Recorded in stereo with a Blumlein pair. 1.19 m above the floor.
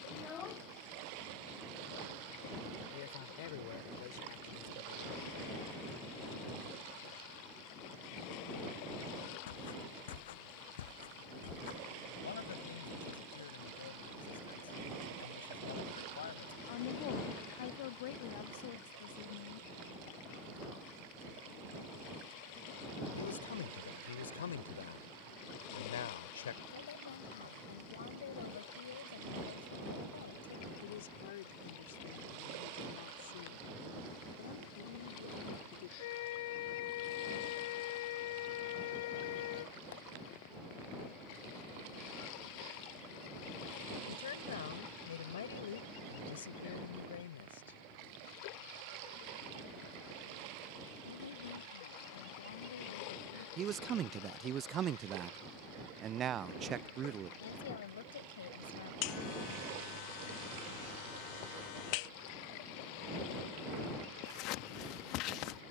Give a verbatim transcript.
No. They are found everywhere in glacier actions. On the whole, I feel greatly out of sorts this evening. He was coming to that. He was coming to that. And now, check. It is hard to understand what I cannot see. He turned around, made a mighty leap, and disappeared in the gray mist. He was coming to that. He was coming to that. And now, check brutally.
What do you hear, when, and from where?
0.1 s a child speaking: 10° left; by 2.2 s 55° left
2.9 s a man speaking: 50° left
9.5 s footsteps: 60° left
12.2 s a man speaking: 65° left
16.7 s a woman speaking: 55° left
23.1 s a man speaking: 65° left
26.7 s a woman speaking: 65° left
30.8 s a woman speaking: 55° left
36.0 s a flute: 55° left
39.9 s tapping: 55° left
44.1 s a woman speaking: 65° left
51.0 s a woman speaking: 70° left
53.6 s a man speaking: 30° right
57.4 s a woman speaking: 65° left
59.0 s a buzzer: 45° left
64.2 s scissors: 40° left